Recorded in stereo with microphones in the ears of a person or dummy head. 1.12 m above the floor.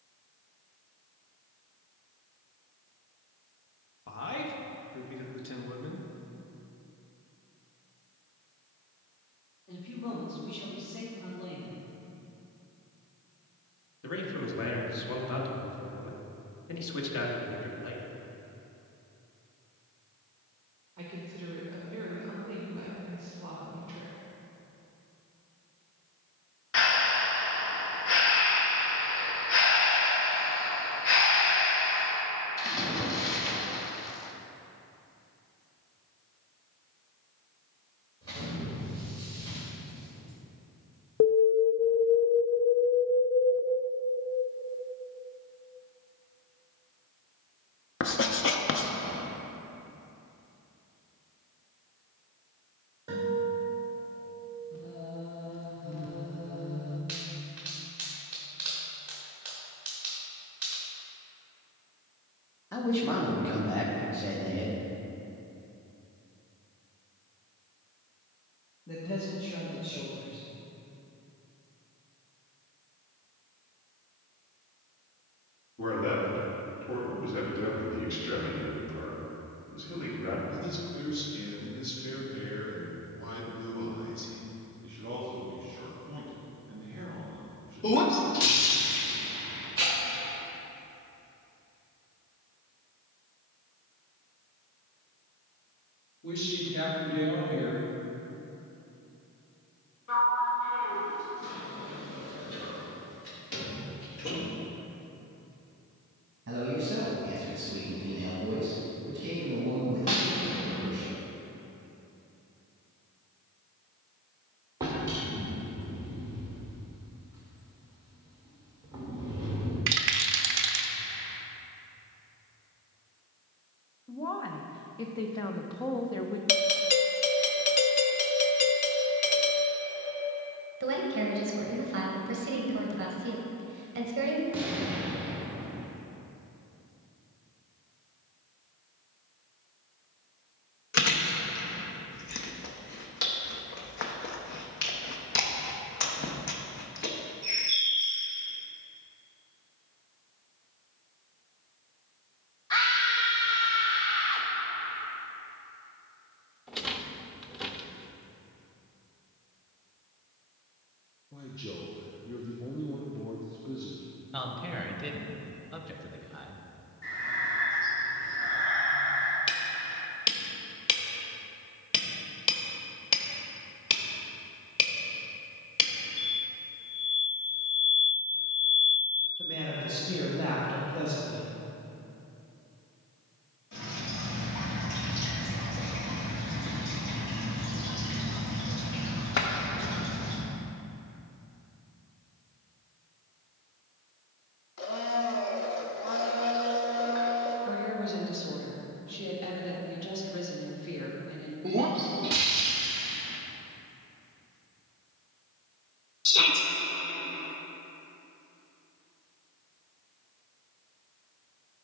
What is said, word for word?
The rain from his lantern swelled onto him for a moment. Then he switched on the electric light. I wish Mama would come back, said Ned. Where I left, Torgel was evidently the extremity of the party. His hilly crest. With his clear skin and his fair hair and wide blue eyes, he They should also be sharp pointed, and the hair on them should. Whoops! We see Captain Gale here. Hello yourself, answered a sweet female voice, which came from the woman with the chicken in the bush. Why? If they found the pole, there would. The wedding carriages were in the file, proceeding toward the Bastille, and skirting the... By Jove, you're the only one aboard that's busy. Um, Perry didn't, objected the guide. The man of the spear laughed unpleasantly. Her hair was in disorder. She had evidently just risen in fear and in... Whoops! Shit!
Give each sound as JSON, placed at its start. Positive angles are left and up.
{"t": 4.1, "sound": "a man speaking", "side_deg": 65, "distance_m": 1.0}
{"t": 9.7, "sound": "a man speaking", "side_deg": 80, "distance_m": 2.0}
{"t": 14.0, "sound": "a man speaking", "side_deg": 70, "distance_m": 1.3}
{"t": 21.0, "sound": "a woman speaking", "side_deg": -30, "distance_m": 1.2}
{"t": 26.7, "sound": "breathing", "side_deg": 60, "distance_m": 0.6}
{"t": 32.6, "sound": "a splash", "side_deg": 15, "distance_m": 1.1}
{"t": 38.2, "sound": "an explosion", "side_deg": 25, "distance_m": 2.5}
{"t": 41.2, "sound": "an alarm", "side_deg": 70, "distance_m": 0.7}
{"t": 48.0, "sound": "writing", "side_deg": 55, "distance_m": 0.6}
{"t": 53.1, "sound": "a guitar", "side_deg": -25, "distance_m": 2.0}
{"t": 54.7, "sound": "singing", "side_deg": 55, "distance_m": 1.1}
{"t": 57.1, "sound": "a pop", "side_deg": -10, "distance_m": 1.1}
{"t": 62.7, "sound": "a man speaking", "side_deg": 10, "distance_m": 1.2}
{"t": 68.9, "sound": "a man speaking", "side_deg": 30, "distance_m": 1.2}
{"t": 75.8, "sound": "a man speaking", "side_deg": 75, "distance_m": 2.0}
{"t": 80.5, "sound": "a man speaking", "side_deg": 80, "distance_m": 2.0}
{"t": 84.8, "sound": "a man speaking", "side_deg": -50, "distance_m": 2.0}
{"t": 87.8, "sound": "breaking glass", "side_deg": 65, "distance_m": 1.6}
{"t": 89.8, "sound": "tearing paper", "side_deg": -20, "distance_m": 2.5}
{"t": 96.2, "sound": "a woman speaking", "side_deg": 80, "distance_m": 2.5}
{"t": 100.1, "sound": "a sliding door", "side_deg": 60, "distance_m": 2.0}
{"t": 106.5, "sound": "a man speaking", "side_deg": -50, "distance_m": 1.5}
{"t": 110.1, "sound": "a snare drum", "side_deg": 35, "distance_m": 2.0}
{"t": 114.8, "sound": "a drawer", "side_deg": -15, "distance_m": 1.8}
{"t": 119.9, "sound": "a rattle", "side_deg": -55, "distance_m": 0.5}
{"t": 124.1, "sound": "a woman speaking", "side_deg": 20, "distance_m": 0.6}
{"t": 126.5, "sound": "a doorbell", "side_deg": 30, "distance_m": 0.6}
{"t": 130.8, "sound": "a woman speaking", "side_deg": -50, "distance_m": 1.0}
{"t": 134.5, "sound": "an explosion", "side_deg": -5, "distance_m": 0.7}
{"t": 140.9, "sound": "chewing", "side_deg": 55, "distance_m": 0.8}
{"t": 147.4, "sound": "a bird", "side_deg": -30, "distance_m": 2.5}
{"t": 152.7, "sound": "a scream", "side_deg": 20, "distance_m": 1.1}
{"t": 156.7, "sound": "a rattle", "side_deg": 0, "distance_m": 0.5}
{"t": 161.3, "sound": "a man speaking", "side_deg": 20, "distance_m": 0.6}
{"t": 164.3, "sound": "a man speaking", "side_deg": 0, "distance_m": 0.8}
{"t": 167.0, "sound": "breathing", "side_deg": 60, "distance_m": 2.0}
{"t": 169.5, "sound": "hammering", "side_deg": 25, "distance_m": 0.8}
{"t": 176.2, "sound": "an explosion", "side_deg": 60, "distance_m": 0.7}
{"t": 179.4, "sound": "a man speaking", "side_deg": 25, "distance_m": 1.1}
{"t": 183.7, "sound": "dripping", "side_deg": 60, "distance_m": 2.5}
{"t": 189.4, "sound": "a door slam", "side_deg": 50, "distance_m": 0.7}
{"t": 194.8, "sound": "a blender", "side_deg": 50, "distance_m": 0.8}
{"t": 197.7, "sound": "a woman speaking", "side_deg": 80, "distance_m": 1.9}
{"t": 201.6, "sound": "breaking glass", "side_deg": -20, "distance_m": 0.6}
{"t": 206.2, "sound": "a shout", "side_deg": 60, "distance_m": 2.5}